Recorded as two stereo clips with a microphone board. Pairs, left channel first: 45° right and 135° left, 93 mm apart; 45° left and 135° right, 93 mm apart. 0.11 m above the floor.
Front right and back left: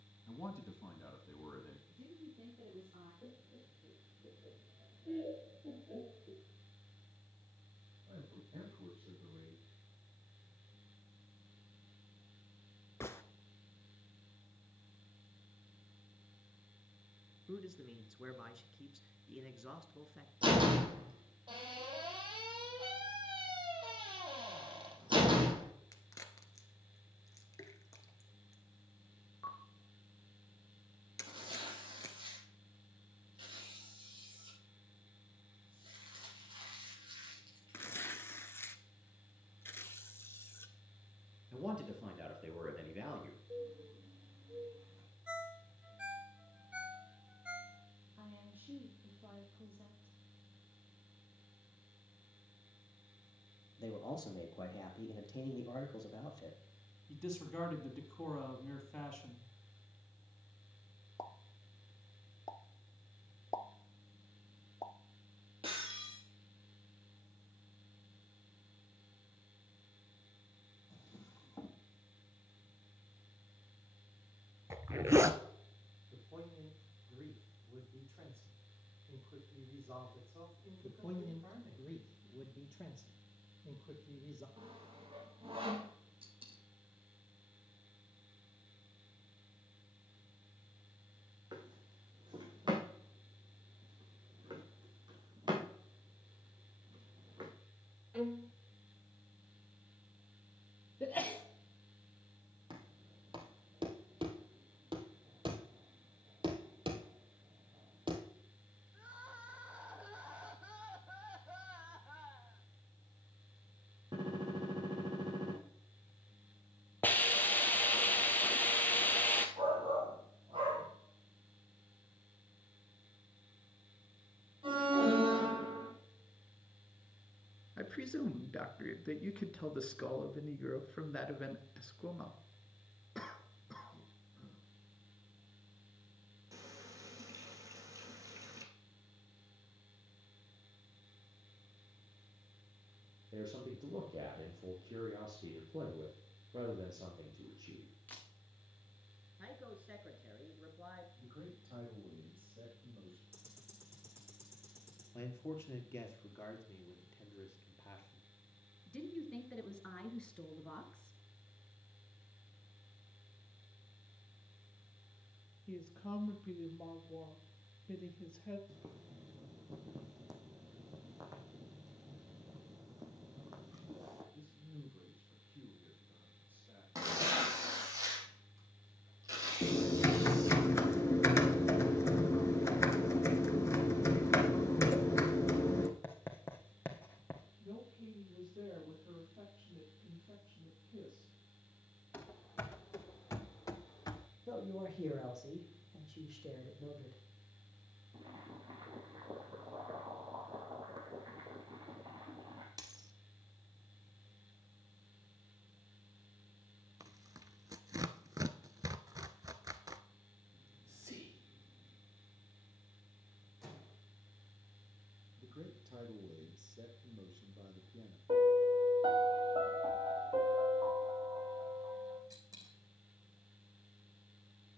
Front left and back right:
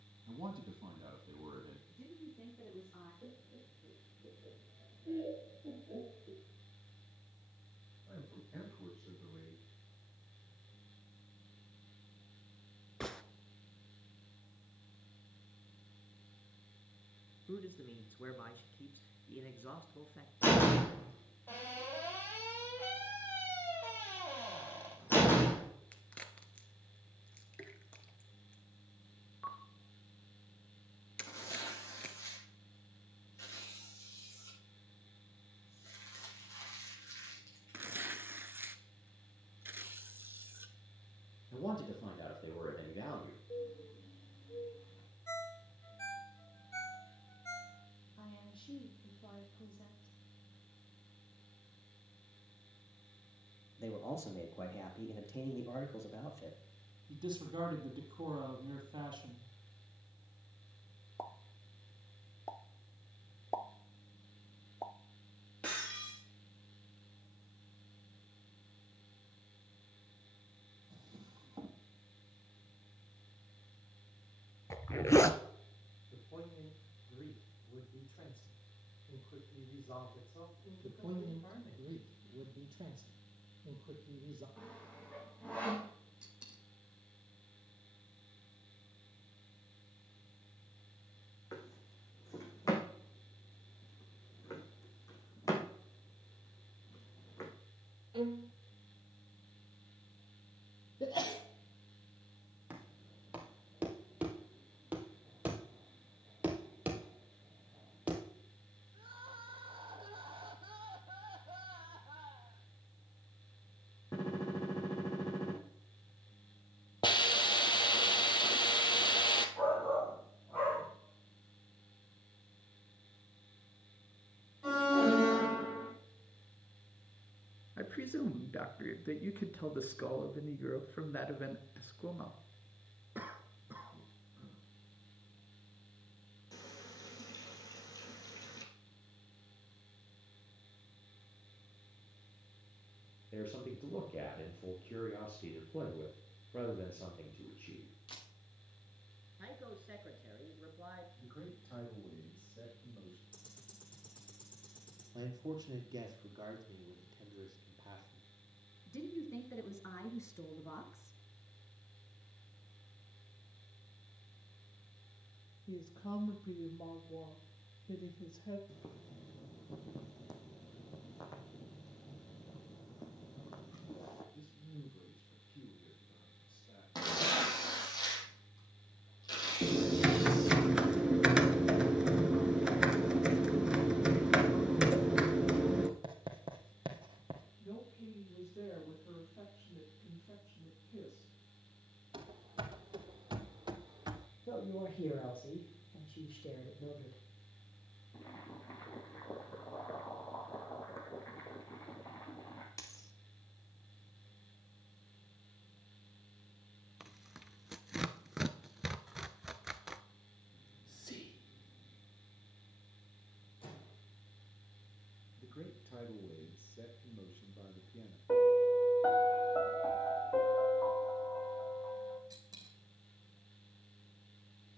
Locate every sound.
0.3 s a man speaking: 105° right, 3 m
1.9 s a woman speaking: 125° left, 5 m
3.2 s laughter: 125° right, 1.6 m
8.1 s a man speaking: 130° left, 7 m
13.0 s a gunshot: 30° right, 0.7 m
17.5 s a man speaking: 60° left, 1.3 m
20.4 s a door slam: 110° left, 3.5 m
25.9 s a crack: 20° right, 1.4 m
31.3 s tearing paper: 105° left, 6.5 m
37.7 s tearing paper: 85° right, 0.8 m
41.5 s a man speaking: 55° left, 3 m
43.5 s a bird: 80° left, 1.6 m
45.3 s a ringtone: 65° left, 0.8 m
48.1 s a woman speaking: 65° left, 3.5 m
53.8 s a man speaking: 10° right, 3 m
57.1 s a man speaking: 125° right, 3 m
61.2 s a pop: 10° right, 0.5 m
65.6 s breaking glass: 120° left, 7 m
70.9 s a drawer: 105° right, 2 m
74.7 s a zipper: 90° left, 0.8 m
76.1 s a man speaking: 70° left, 7.5 m
80.8 s a man speaking: 115° right, 2.5 m
84.6 s sawing: 120° left, 2.5 m
86.2 s a dropped coin: 145° left, 1.6 m
91.5 s a drawer: 100° left, 3 m
98.1 s a violin: 150° right, 1.1 m
101.0 s a sneeze: 20° left, 2.5 m
102.7 s knocking: 155° left, 2 m
108.9 s crying: 150° right, 1.5 m
114.1 s a gunshot: 95° left, 6.5 m
117.0 s a hiss: 25° left, 1.3 m
119.6 s a shout: 115° left, 5 m
124.6 s an alarm: 135° left, 5 m
127.8 s a man speaking: 20° left, 1.4 m
133.2 s a cough: 125° right, 1.8 m
136.5 s a running tap: 85° left, 1.7 m
143.3 s a man speaking: 110° left, 2 m
148.1 s a camera shutter: 25° left, 2.5 m
149.4 s a man speaking: 175° right, 1.6 m
151.2 s a man speaking: 120° left, 7.5 m
153.3 s ticking: 75° left, 8 m
155.1 s a man speaking: 105° right, 2.5 m
158.9 s a woman speaking: 25° left, 1.7 m
165.7 s a woman speaking: 30° left, 2.5 m
168.7 s boiling: 90° left, 2.0 m
174.3 s a man speaking: 65° left, 6 m
176.9 s tearing paper: 80° left, 4 m
179.6 s typing on a keyboard: 60° right, 1.5 m
186.0 s writing: 115° right, 1.7 m
187.6 s a woman speaking: 105° left, 6.5 m
192.1 s running footsteps: 115° right, 2 m; by 194.3 s 90° right, 1.2 m
194.5 s a man speaking: 50° left, 4.5 m
198.1 s boiling: 100° left, 1.6 m
202.8 s a dropped coin: 95° left, 1.3 m
207.0 s tearing paper: 140° left, 0.7 m
210.5 s whispering: 75° left, 4.5 m
213.6 s a microwave: 40° left, 4.5 m
215.4 s a man speaking: 110° left, 2.5 m
218.3 s a piano: 115° left, 1.9 m
222.3 s a dropped coin: straight behind, 2.5 m